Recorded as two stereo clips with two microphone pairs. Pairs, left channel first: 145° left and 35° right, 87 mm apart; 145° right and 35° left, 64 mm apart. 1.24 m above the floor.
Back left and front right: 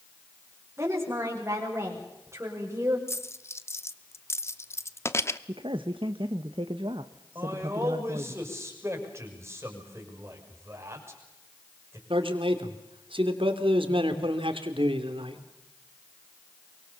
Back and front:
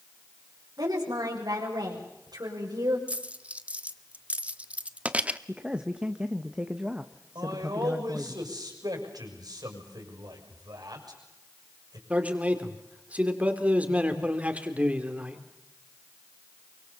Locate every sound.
0.8 s a woman speaking: 20° left, 5.5 m
3.1 s a dropped coin: 95° left, 0.9 m
5.5 s a man speaking: 40° right, 1.1 m
7.3 s a man speaking: 25° left, 6.5 m
12.1 s a man speaking: 35° right, 3 m